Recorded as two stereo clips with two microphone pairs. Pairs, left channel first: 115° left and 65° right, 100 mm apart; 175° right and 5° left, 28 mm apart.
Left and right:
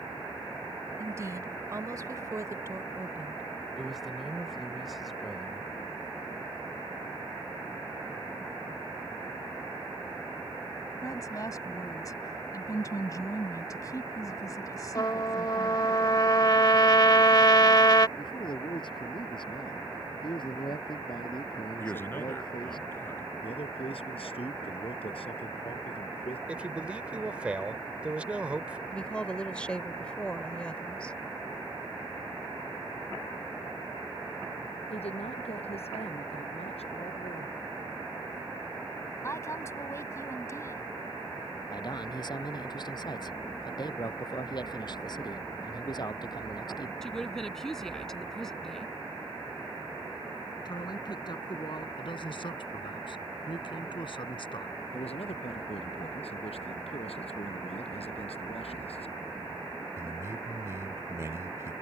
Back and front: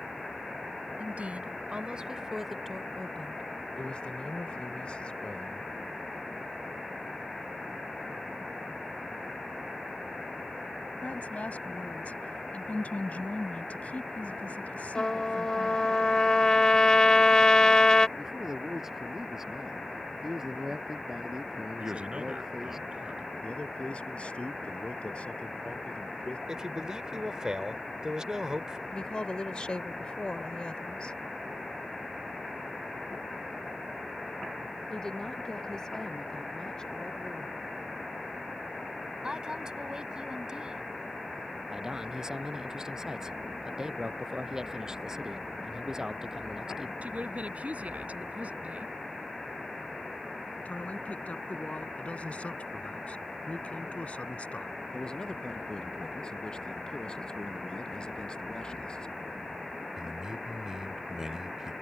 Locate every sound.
1.0 s a woman speaking: 10° right; by 3.4 s 135° right
3.8 s a man speaking: 155° right
11.0 s a woman speaking: 165° left
14.9 s a trumpet: 130° left
18.2 s a man speaking: 80° left
21.8 s a man speaking: 50° left
23.4 s a man speaking: 140° left
26.5 s a man speaking: straight ahead
28.9 s a woman speaking: 175° right
34.9 s a woman speaking: 115° left
39.2 s a woman speaking: 60° left
41.7 s a man speaking: 70° left
47.0 s a woman speaking: 30° left
50.6 s a woman speaking: 155° left
52.0 s a man speaking: 145° left
54.9 s a man speaking: 125° left
60.0 s a man speaking: 35° right